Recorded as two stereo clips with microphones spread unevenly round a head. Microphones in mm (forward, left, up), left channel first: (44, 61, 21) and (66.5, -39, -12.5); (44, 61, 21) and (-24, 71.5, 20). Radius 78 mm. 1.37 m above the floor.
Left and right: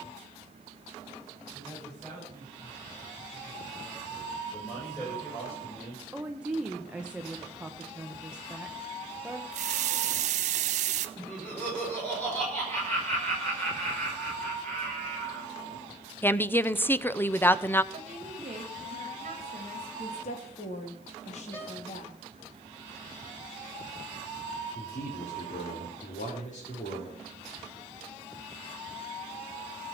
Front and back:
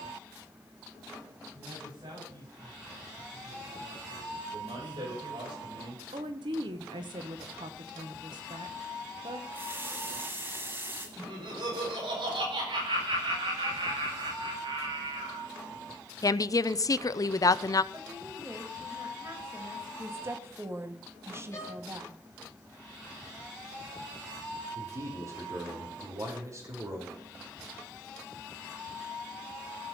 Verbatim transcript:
The money that it cost me. Oh, indeed, I said with a proper tone of respect. But... can be given secretly without the knowledge. He stepped forward and she fell down. Indeed, Mister Girl, why next door?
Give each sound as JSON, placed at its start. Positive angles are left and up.
{"t": 1.5, "sound": "a man speaking", "azimuth_deg": -160, "distance_m": 9.5}
{"t": 4.5, "sound": "a man speaking", "azimuth_deg": -175, "distance_m": 6.0}
{"t": 6.1, "sound": "a woman speaking", "azimuth_deg": -160, "distance_m": 1.0}
{"t": 9.5, "sound": "a running tap", "azimuth_deg": -115, "distance_m": 0.6}
{"t": 11.2, "sound": "laughter", "azimuth_deg": 180, "distance_m": 4.0}
{"t": 16.2, "sound": "a woman speaking", "azimuth_deg": 25, "distance_m": 0.6}
{"t": 17.9, "sound": "a woman speaking", "azimuth_deg": -115, "distance_m": 1.8}
{"t": 20.0, "sound": "a woman speaking", "azimuth_deg": 120, "distance_m": 1.8}
{"t": 21.5, "sound": "a violin", "azimuth_deg": 40, "distance_m": 3.5}
{"t": 24.8, "sound": "a man speaking", "azimuth_deg": 130, "distance_m": 3.5}